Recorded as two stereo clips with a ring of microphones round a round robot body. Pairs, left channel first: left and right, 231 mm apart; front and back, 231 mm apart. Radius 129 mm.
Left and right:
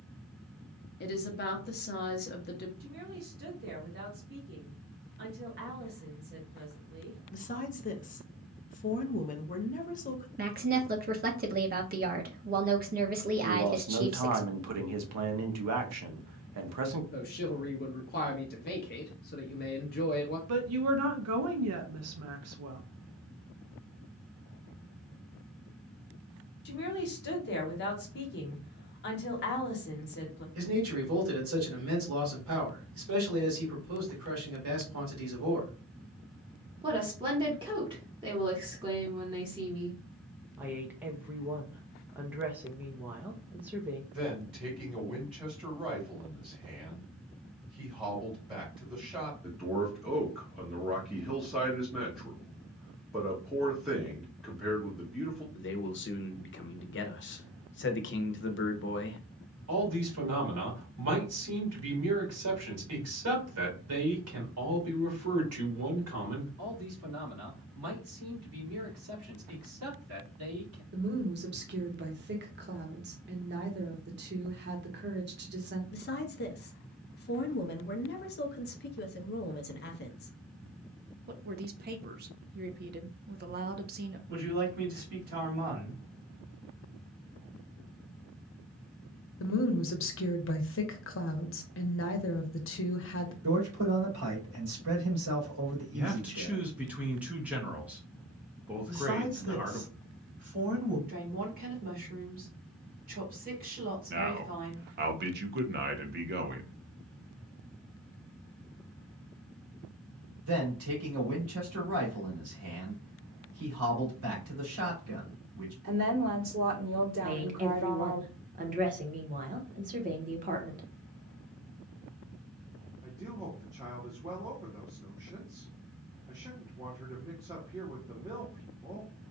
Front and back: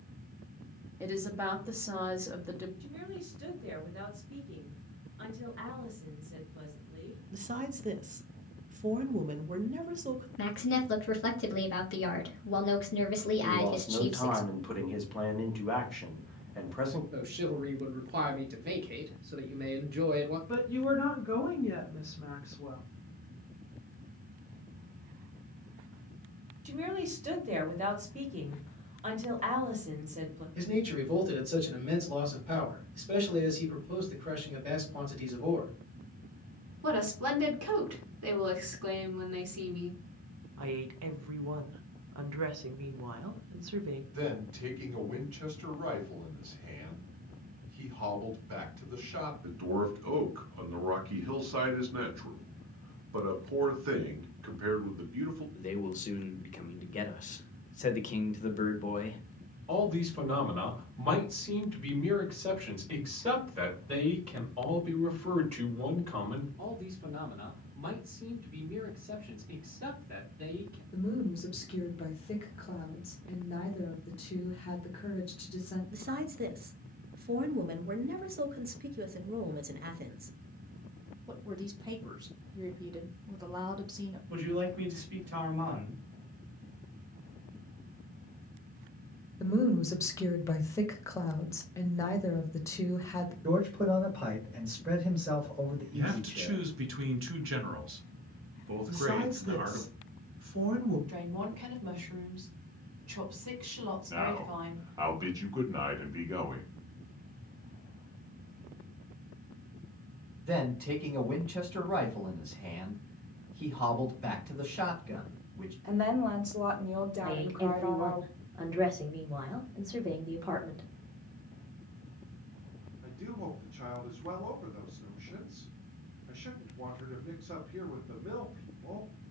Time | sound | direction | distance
1.0 | a woman speaking | 105° left | 0.8 m
2.8 | a woman speaking | 140° right | 1.4 m
7.3 | a woman speaking | 135° left | 0.5 m
10.4 | a woman speaking | 40° right | 0.6 m
13.4 | a man speaking | 90° right | 0.9 m
17.1 | a man speaking | 135° left | 0.7 m
20.5 | a woman speaking | 80° right | 0.6 m
26.6 | a woman speaking | 125° left | 1.2 m
30.6 | a man speaking | 115° right | 2.5 m
36.8 | a woman speaking | 160° right | 1.3 m
40.6 | a woman speaking | 175° right | 0.6 m
44.1 | a man speaking | 160° right | 1.7 m
49.4 | a man speaking | straight behind | 0.8 m
55.5 | a man speaking | 55° left | 0.8 m
59.7 | a man speaking | 115° right | 2 m
66.6 | a man speaking | 120° right | 2 m
70.9 | a woman speaking | 60° right | 1.0 m
75.9 | a woman speaking | 135° left | 0.7 m
81.3 | a woman speaking | 115° right | 0.6 m
84.3 | a man speaking | 140° right | 1.9 m
89.4 | a woman speaking | 75° left | 0.9 m
93.4 | a man speaking | 125° right | 2.5 m
95.9 | a man speaking | 175° right | 0.7 m
98.9 | a woman speaking | 150° right | 2 m
101.1 | a woman speaking | 150° right | 1.9 m
104.1 | a man speaking | 110° right | 0.6 m
110.5 | a man speaking | 125° right | 2.5 m
115.8 | a woman speaking | 130° right | 2.5 m
117.2 | a woman speaking | 115° right | 0.9 m
123.0 | a man speaking | 160° right | 0.9 m